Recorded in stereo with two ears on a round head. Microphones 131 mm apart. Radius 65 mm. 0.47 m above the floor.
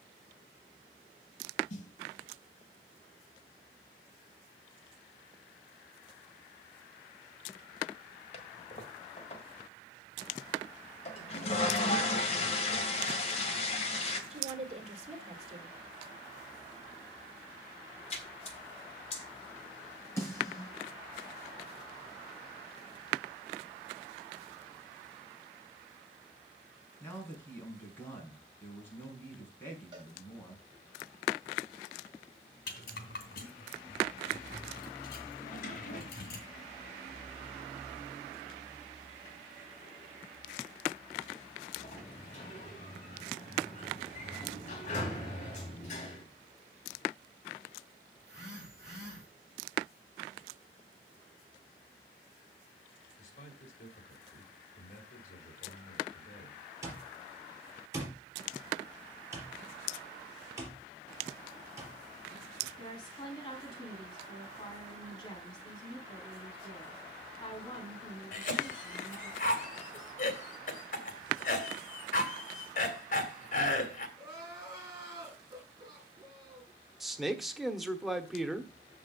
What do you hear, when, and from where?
1.7 s a snare drum: 55° left (ahead or behind), 1.1 m
8.3 s a toilet flushing: 45° left (ahead or behind), 1.6 m
14.3 s a woman speaking: 45° right (ahead or behind), 1.9 m
18.1 s a splash: 45° left (ahead or behind), 1.9 m
20.2 s a snare drum: 20° left (ahead or behind), 5 m
27.0 s a man speaking: 15° left (ahead or behind), 4.5 m
29.9 s a cowbell: 30° right (ahead or behind), 3.5 m
32.7 s a rattle: 75° left (ahead or behind), 2.5 m
35.4 s a drawer: 60° left (ahead or behind), 4 m
41.8 s a sliding door: 50° left (ahead or behind), 3 m
48.2 s a phone buzzing: 5° right (ahead or behind), 5.5 m
53.2 s a man speaking: 60° left (ahead or behind), 2.5 m
56.8 s an alarm clock: 20° right (ahead or behind), 4 m
62.8 s a woman speaking: 30° left (ahead or behind), 4 m
68.3 s a cough: 60° left (ahead or behind), 2.5 m
74.2 s crying: 25° right (ahead or behind), 6 m
77.0 s a man speaking: centre (ahead or behind), 1.0 m